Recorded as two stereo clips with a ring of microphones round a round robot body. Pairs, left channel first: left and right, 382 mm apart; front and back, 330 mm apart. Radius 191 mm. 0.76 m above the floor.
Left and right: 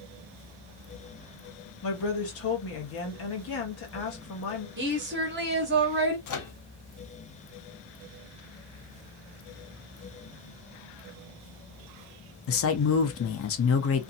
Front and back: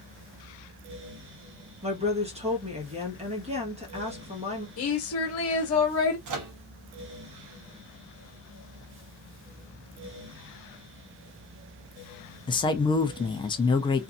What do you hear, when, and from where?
1.8 s a woman speaking: 120° left, 1.2 m
4.8 s a woman speaking: 35° right, 1.1 m
6.3 s a microwave: 140° left, 0.7 m
12.5 s a man speaking: 65° left, 0.6 m